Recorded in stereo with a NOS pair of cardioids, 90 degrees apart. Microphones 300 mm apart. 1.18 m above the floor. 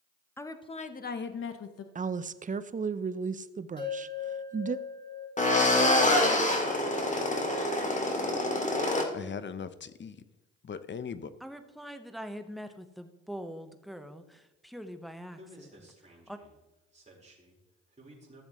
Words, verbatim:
I replied that I had met with the. Alice carefully released the brush and did. I had enough to eat, but any book. I replied that I had met with the bold girl purely by accident. Who is this strange man, said she, who eats no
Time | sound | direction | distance
0.4 | a woman speaking | 5° left | 0.9 m
1.9 | a woman speaking | 25° right | 0.6 m
3.8 | a bell | 15° left | 4 m
5.4 | a drill | 25° left | 2.0 m
9.1 | a man speaking | 40° left | 0.8 m
11.4 | a woman speaking | straight ahead | 1.0 m
15.4 | a man speaking | 25° right | 4.5 m